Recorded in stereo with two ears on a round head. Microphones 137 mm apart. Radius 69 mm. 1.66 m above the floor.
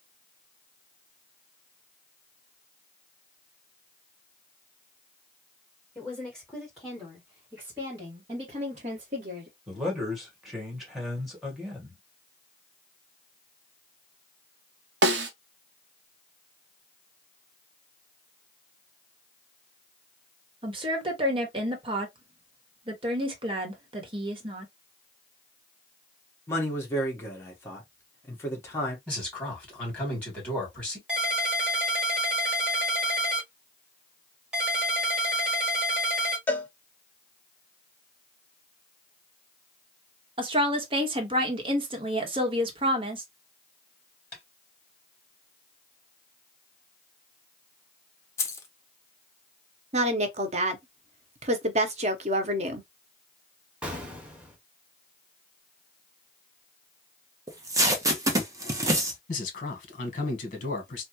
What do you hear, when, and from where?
6.0 s a woman speaking: 10° left (ahead or behind), 1.9 m; by 9.6 s 60° right (ahead or behind), 1.2 m
9.7 s a man speaking: centre (ahead or behind), 1.7 m
15.0 s a snare drum: 80° right, 0.7 m
20.6 s a woman speaking: 35° right (ahead or behind), 1.2 m
26.5 s a man speaking: 15° left (ahead or behind), 1.6 m
29.1 s a man speaking: 10° left (ahead or behind), 2.5 m
31.1 s a ringtone: 5° right (ahead or behind), 1.7 m
36.5 s a cowbell: 10° left (ahead or behind), 0.6 m
40.4 s a woman speaking: 35° right (ahead or behind), 1.1 m
44.3 s tapping: 10° left (ahead or behind), 2.5 m
48.4 s keys jangling: 20° left (ahead or behind), 0.7 m
49.9 s a woman speaking: 45° right (ahead or behind), 0.7 m
53.8 s an explosion: 5° right (ahead or behind), 1.0 m
57.5 s tape being pulled: 20° right (ahead or behind), 0.8 m
59.3 s a man speaking: 55° left (ahead or behind), 1.4 m